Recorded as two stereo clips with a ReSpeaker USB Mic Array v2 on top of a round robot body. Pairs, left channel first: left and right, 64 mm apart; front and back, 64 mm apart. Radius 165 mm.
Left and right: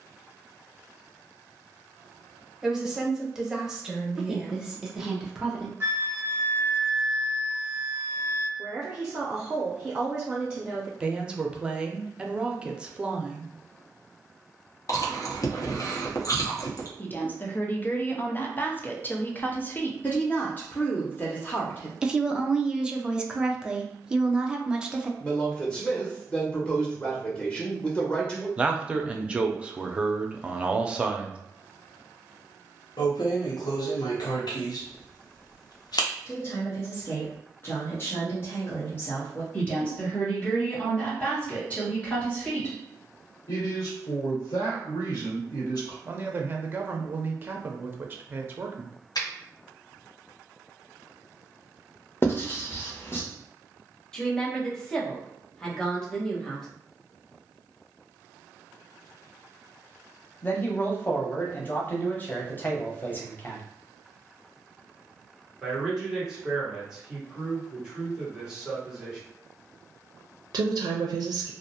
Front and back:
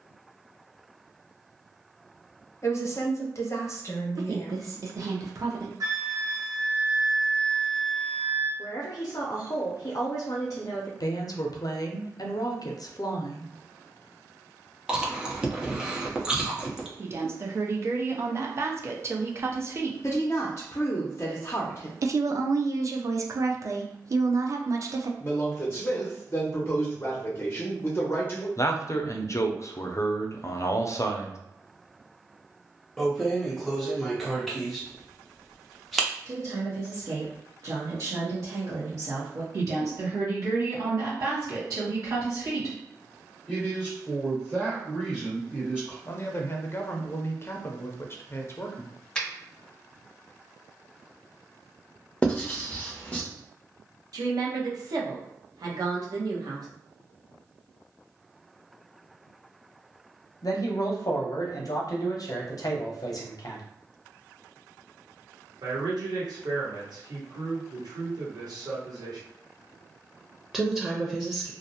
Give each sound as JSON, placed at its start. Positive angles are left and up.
{"t": 2.6, "sound": "a woman speaking", "azimuth_deg": -15, "distance_m": 0.9}
{"t": 4.2, "sound": "a woman speaking", "azimuth_deg": -170, "distance_m": 0.7}
{"t": 5.8, "sound": "a flute", "azimuth_deg": -150, "distance_m": 0.9}
{"t": 8.6, "sound": "a woman speaking", "azimuth_deg": -15, "distance_m": 0.6}
{"t": 11.0, "sound": "a woman speaking", "azimuth_deg": -15, "distance_m": 0.5}
{"t": 14.9, "sound": "chewing", "azimuth_deg": 105, "distance_m": 0.8}
{"t": 17.0, "sound": "a woman speaking", "azimuth_deg": 145, "distance_m": 0.7}
{"t": 20.0, "sound": "a woman speaking", "azimuth_deg": 35, "distance_m": 0.7}
{"t": 22.0, "sound": "a woman speaking", "azimuth_deg": -165, "distance_m": 0.6}
{"t": 25.2, "sound": "a man speaking", "azimuth_deg": 20, "distance_m": 0.9}
{"t": 28.6, "sound": "a man speaking", "azimuth_deg": -25, "distance_m": 0.6}
{"t": 33.0, "sound": "keys jangling", "azimuth_deg": 90, "distance_m": 0.7}
{"t": 36.2, "sound": "a woman speaking", "azimuth_deg": 145, "distance_m": 0.8}
{"t": 39.5, "sound": "a woman speaking", "azimuth_deg": 165, "distance_m": 1.7}
{"t": 43.5, "sound": "a man speaking", "azimuth_deg": 100, "distance_m": 1.0}
{"t": 46.0, "sound": "a man speaking", "azimuth_deg": -40, "distance_m": 0.6}
{"t": 49.1, "sound": "a finger snap", "azimuth_deg": 80, "distance_m": 1.0}
{"t": 52.2, "sound": "writing", "azimuth_deg": 60, "distance_m": 1.0}
{"t": 54.1, "sound": "a woman speaking", "azimuth_deg": 170, "distance_m": 0.9}
{"t": 60.4, "sound": "a man speaking", "azimuth_deg": 25, "distance_m": 0.7}
{"t": 65.6, "sound": "a man speaking", "azimuth_deg": -175, "distance_m": 1.3}
{"t": 70.5, "sound": "a woman speaking", "azimuth_deg": -100, "distance_m": 0.5}